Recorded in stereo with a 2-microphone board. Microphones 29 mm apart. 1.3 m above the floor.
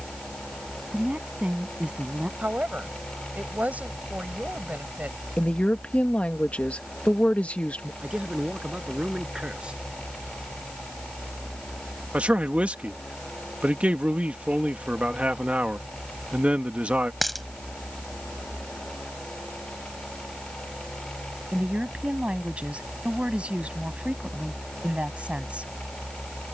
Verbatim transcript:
The next thing is the left. However, it wasn't for your benefit. In the European languages, the word is used. I get up and walk about the room and curse. I tried whiskey, but it gave relief only for about half an hour, and then the desire. In the European languages, the word is used more frequently in that sense.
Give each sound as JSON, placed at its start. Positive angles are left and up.
{"t": 0.9, "sound": "a woman speaking", "side_deg": -55}
{"t": 2.4, "sound": "a woman speaking", "side_deg": -85}
{"t": 5.4, "sound": "a woman speaking", "side_deg": 65}
{"t": 8.0, "sound": "a man speaking", "side_deg": -45}
{"t": 12.1, "sound": "a man speaking", "side_deg": -60}
{"t": 17.2, "sound": "a dropped coin", "side_deg": 0}
{"t": 21.5, "sound": "a woman speaking", "side_deg": -55}